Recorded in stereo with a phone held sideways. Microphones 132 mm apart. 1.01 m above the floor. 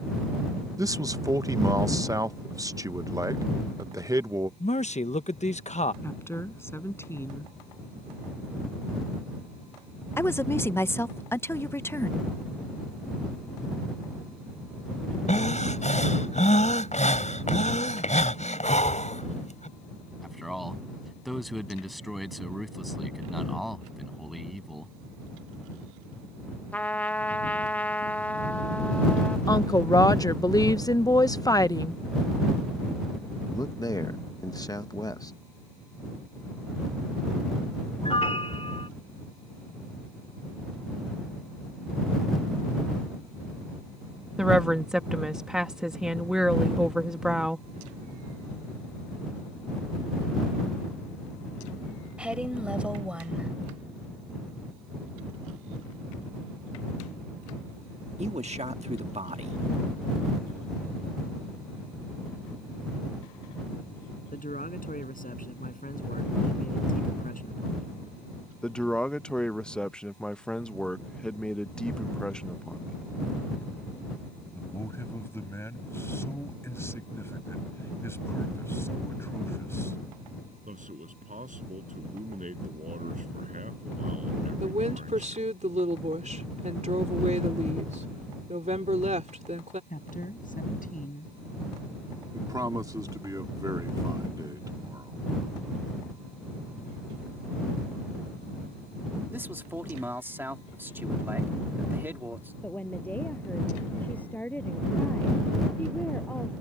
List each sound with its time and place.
0.8 s a man speaking: 25° right (ahead or behind)
4.6 s a man speaking: 55° left (ahead or behind)
6.0 s a woman speaking: 15° left (ahead or behind)
10.2 s a woman speaking: 20° left (ahead or behind)
15.3 s breathing: 55° left (ahead or behind)
20.2 s a man speaking: centre (ahead or behind)
26.7 s a trumpet: 10° left (ahead or behind)
29.5 s a woman speaking: 25° left (ahead or behind)
33.5 s a man speaking: 25° left (ahead or behind)
38.0 s a piano: 45° left (ahead or behind)
44.4 s a woman speaking: 5° right (ahead or behind)
52.2 s a woman speaking: 5° right (ahead or behind)
58.2 s a man speaking: 50° right (ahead or behind)
64.3 s a man speaking: 90° left
68.6 s a man speaking: 5° left (ahead or behind)
74.5 s a man speaking: 15° left (ahead or behind)
80.7 s a man speaking: 70° right (ahead or behind)
84.6 s a woman speaking: 60° right (ahead or behind)
89.9 s a woman speaking: 80° left
92.3 s a man speaking: 25° right (ahead or behind)
99.3 s a man speaking: 15° right (ahead or behind)
102.6 s a woman speaking: 10° left (ahead or behind)